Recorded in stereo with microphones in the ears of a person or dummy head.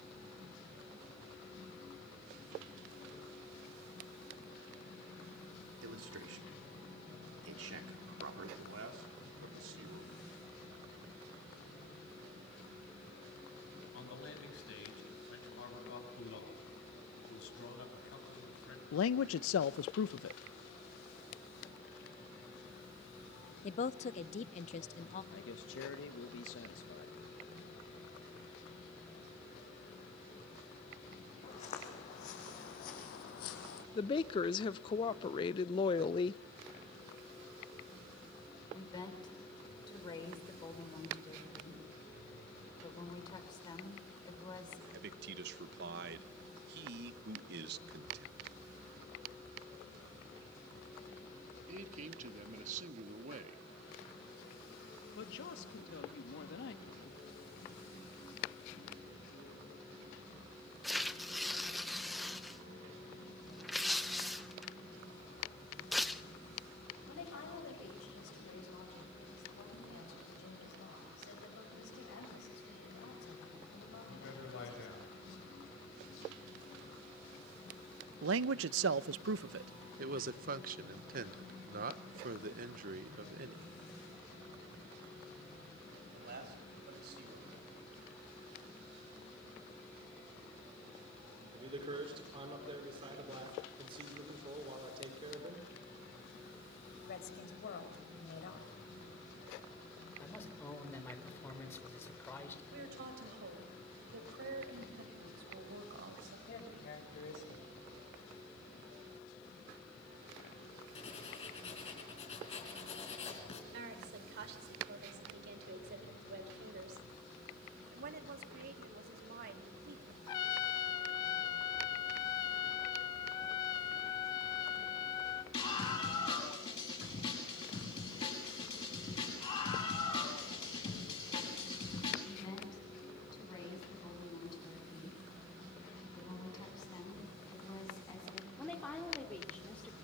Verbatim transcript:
Illustration. A check properly class. On the landing stage in French harbor off Boulogne was drawn up a company of French. Language itself is proof of it. They both took a deep interest in all. I guess charity will be satisfied. The bakers have cooperated loyally. We bent to raise the golden one today, but when we touched them, it was. Epictetus replied, "He who is content." It came to them in a singular way. But Joss can tell you more than I can. Language itself is proof of it. It was a function intended not for the injury of any. Last, let's see. Have you the courage to climb up there beside a black and seize the control while I take care of it? Redskins world made up. I must own that my performance was a surprise. We are taught to hope that prayer and penitence will work off as a very characteristic. When it was created, was his mind complete. We meant to raise the golden one to their feet, but when we touched them, it was as if when they finally reached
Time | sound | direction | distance
5.8 | a man speaking | 75° right (ahead or behind) | 3.5 m
8.6 | a man speaking | 80° right | 3.5 m
13.9 | a man speaking | 90° left | 7.5 m
18.9 | a man speaking | 85° left | 0.6 m
23.6 | a woman speaking | 40° left (ahead or behind) | 0.7 m
25.3 | a man speaking | 70° left (ahead or behind) | 1.4 m
31.4 | footsteps | 40° left (ahead or behind) | 4.5 m
34.0 | a woman speaking | 30° left (ahead or behind) | 0.6 m
38.7 | a woman speaking | 25° left (ahead or behind) | 4.5 m
44.9 | a man speaking | 60° right (ahead or behind) | 1.3 m
51.7 | a man speaking | 45° right (ahead or behind) | 1.6 m
55.1 | a woman speaking | 70° left (ahead or behind) | 1.5 m
60.8 | tearing paper | centre (ahead or behind) | 0.9 m
67.1 | a woman speaking | 85° left | 7 m
74.0 | a man speaking | 75° left (ahead or behind) | 7 m
78.2 | a man speaking | 75° right (ahead or behind) | 0.7 m
80.0 | a man speaking | 50° right (ahead or behind) | 1.1 m
86.1 | a man speaking | 60° right (ahead or behind) | 6 m
91.5 | a man speaking | 30° right (ahead or behind) | 4.5 m
97.0 | a woman speaking | 60° left (ahead or behind) | 4.5 m
100.2 | a man speaking | 15° left (ahead or behind) | 4 m
102.7 | a woman speaking | 65° right (ahead or behind) | 5.5 m
106.5 | a man speaking | 55° left (ahead or behind) | 6.5 m
111.0 | writing | 35° left (ahead or behind) | 3.5 m
113.7 | a woman speaking | 65° right (ahead or behind) | 4 m
117.9 | a woman speaking | 55° right (ahead or behind) | 2.5 m
120.3 | a trumpet | 25° left (ahead or behind) | 0.9 m
125.5 | a scream | 35° left (ahead or behind) | 7 m
132.2 | a woman speaking | 25° left (ahead or behind) | 9.5 m
138.6 | a woman speaking | 10° left (ahead or behind) | 2.5 m